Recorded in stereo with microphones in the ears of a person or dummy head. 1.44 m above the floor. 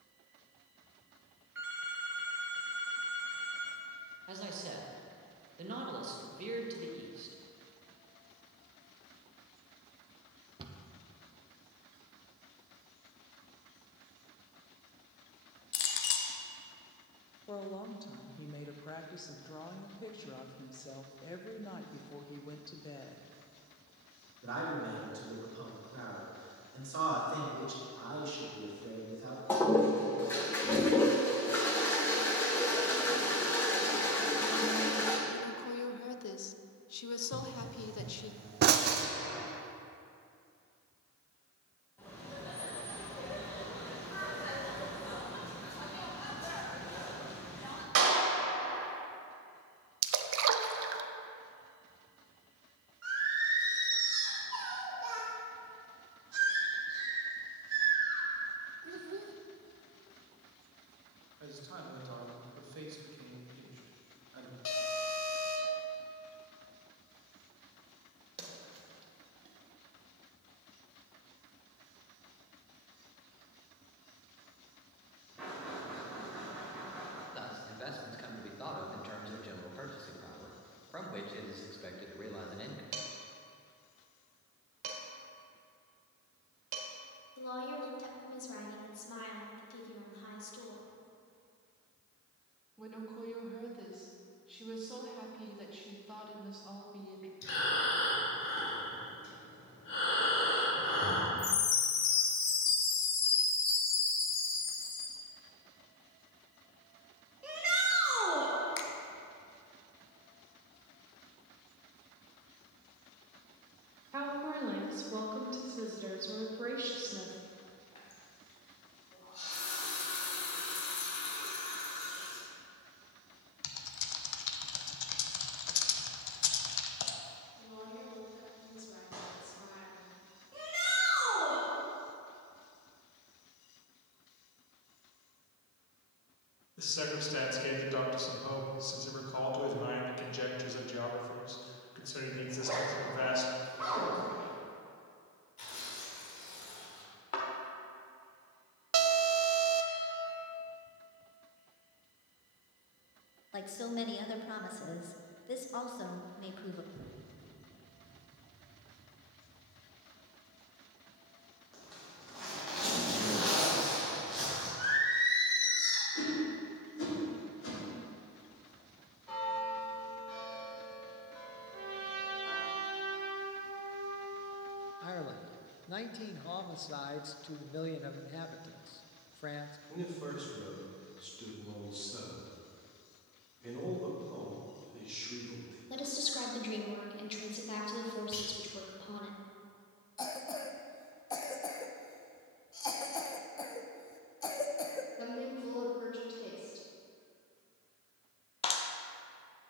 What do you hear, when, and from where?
1.6 s a phone ringing: 10° right (ahead or behind), 1.5 m
4.3 s a man speaking: 45° right (ahead or behind), 1.3 m
10.6 s a cupboard door: 30° right (ahead or behind), 0.6 m
15.7 s a clink: 50° left (ahead or behind), 0.9 m
17.5 s a woman speaking: 25° left (ahead or behind), 0.7 m
24.4 s a man speaking: 60° right (ahead or behind), 2.5 m
29.5 s a toilet flushing: 10° left (ahead or behind), 0.9 m
35.3 s a woman speaking: 90° left, 0.7 m
37.3 s a pop: 50° right (ahead or behind), 0.5 m
42.0 s laughter: 15° left (ahead or behind), 1.5 m
48.0 s a clap: 75° right (ahead or behind), 1.9 m
50.0 s a splash: 75° right (ahead or behind), 0.6 m
53.0 s singing: 80° right, 1.5 m
58.8 s a child speaking: 55° right (ahead or behind), 0.8 m
61.4 s a man speaking: 80° right, 1.4 m
64.7 s an alarm: 70° left (ahead or behind), 1.4 m
68.4 s a splash: 35° right (ahead or behind), 1.5 m
75.4 s knocking: centre (ahead or behind), 3.5 m
77.3 s a man speaking: 5° left (ahead or behind), 1.5 m
82.9 s dishes clattering: 45° right (ahead or behind), 1.8 m
87.4 s a woman speaking: 80° left, 2.0 m
92.8 s a woman speaking: centre (ahead or behind), 1.9 m
97.4 s breathing: 60° left (ahead or behind), 1.9 m
101.4 s a chime: 50° left (ahead or behind), 2.5 m
107.4 s a shout: 5° right (ahead or behind), 0.9 m
108.8 s a finger snap: 65° left (ahead or behind), 0.8 m
114.1 s a woman speaking: 15° right (ahead or behind), 1.5 m
118.0 s a running tap: 40° left (ahead or behind), 1.5 m
123.6 s typing on a keyboard: 65° left (ahead or behind), 0.8 m
127.6 s a woman speaking: 70° left (ahead or behind), 3 m
129.1 s a gunshot: 10° right (ahead or behind), 2 m
130.5 s a shout: 25° right (ahead or behind), 2.5 m
136.8 s a man speaking: 85° left, 1.7 m
142.5 s a zipper: 10° right (ahead or behind), 2 m
145.6 s tearing paper: 40° left (ahead or behind), 1.8 m
147.3 s a thud: 25° left (ahead or behind), 1.2 m
148.9 s an alarm: 85° right, 0.7 m
153.5 s a woman speaking: 50° left (ahead or behind), 0.8 m
156.9 s an explosion: 55° right (ahead or behind), 0.8 m
161.7 s a zipper: 5° left (ahead or behind), 2.5 m
164.8 s singing: 80° left, 3 m
166.2 s a whoosh: 65° left (ahead or behind), 3 m
168.3 s a bell: 5° left (ahead or behind), 2 m
171.7 s a trumpet: 45° right (ahead or behind), 1.2 m
175.0 s a man speaking: 45° left (ahead or behind), 0.5 m
179.9 s a man speaking: 5° right (ahead or behind), 2.5 m
185.9 s a woman speaking: 30° left (ahead or behind), 1.5 m
188.3 s whispering: 65° left (ahead or behind), 1.6 m
190.2 s a cough: 20° left (ahead or behind), 0.7 m
195.2 s a woman speaking: 30° left (ahead or behind), 1.7 m
198.6 s a clap: 30° left (ahead or behind), 0.6 m